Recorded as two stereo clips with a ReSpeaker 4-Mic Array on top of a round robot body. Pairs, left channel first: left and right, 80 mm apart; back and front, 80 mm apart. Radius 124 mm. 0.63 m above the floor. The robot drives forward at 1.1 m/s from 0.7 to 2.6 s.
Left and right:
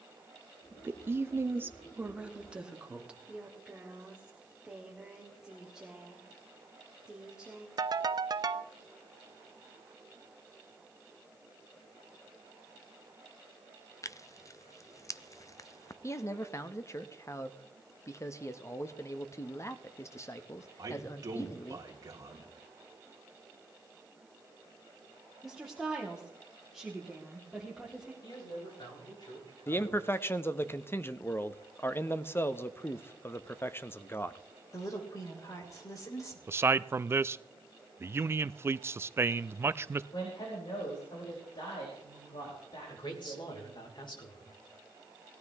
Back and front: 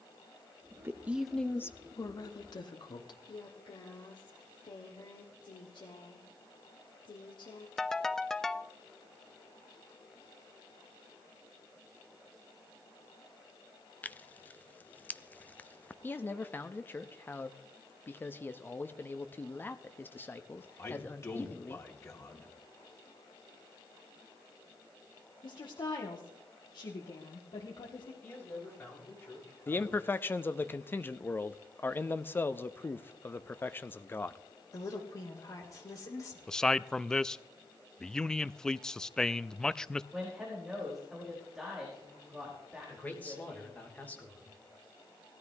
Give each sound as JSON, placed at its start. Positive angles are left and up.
{"t": 0.7, "sound": "a woman speaking", "azimuth_deg": -30, "distance_m": 1.0}
{"t": 3.3, "sound": "a woman speaking", "azimuth_deg": -170, "distance_m": 1.9}
{"t": 7.8, "sound": "a ringtone", "azimuth_deg": -100, "distance_m": 0.7}
{"t": 14.0, "sound": "tearing paper", "azimuth_deg": 115, "distance_m": 0.6}
{"t": 16.0, "sound": "a man speaking", "azimuth_deg": 125, "distance_m": 0.9}
{"t": 20.8, "sound": "a man speaking", "azimuth_deg": -130, "distance_m": 2.5}
{"t": 25.4, "sound": "a woman speaking", "azimuth_deg": -175, "distance_m": 2.0}
{"t": 28.2, "sound": "a man speaking", "azimuth_deg": 115, "distance_m": 5.5}
{"t": 29.7, "sound": "a man speaking", "azimuth_deg": 130, "distance_m": 0.8}
{"t": 34.7, "sound": "a woman speaking", "azimuth_deg": 135, "distance_m": 3.0}
{"t": 36.5, "sound": "a man speaking", "azimuth_deg": -105, "distance_m": 0.6}
{"t": 40.1, "sound": "a man speaking", "azimuth_deg": 85, "distance_m": 4.0}
{"t": 42.9, "sound": "a man speaking", "azimuth_deg": 110, "distance_m": 3.0}